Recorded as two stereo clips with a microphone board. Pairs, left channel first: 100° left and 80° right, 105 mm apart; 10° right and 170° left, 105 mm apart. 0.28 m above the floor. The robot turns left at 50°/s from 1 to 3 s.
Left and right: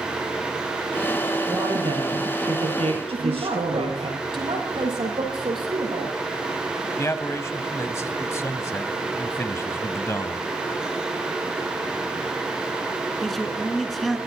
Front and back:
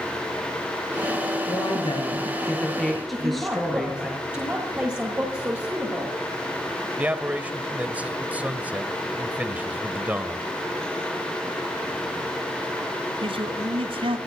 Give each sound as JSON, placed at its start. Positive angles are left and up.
{"t": 1.5, "sound": "a woman speaking", "azimuth_deg": -25, "distance_m": 6.5}
{"t": 3.1, "sound": "a woman speaking", "azimuth_deg": -110, "distance_m": 9.5}
{"t": 7.0, "sound": "a man speaking", "azimuth_deg": 110, "distance_m": 1.2}
{"t": 13.2, "sound": "a man speaking", "azimuth_deg": -170, "distance_m": 2.5}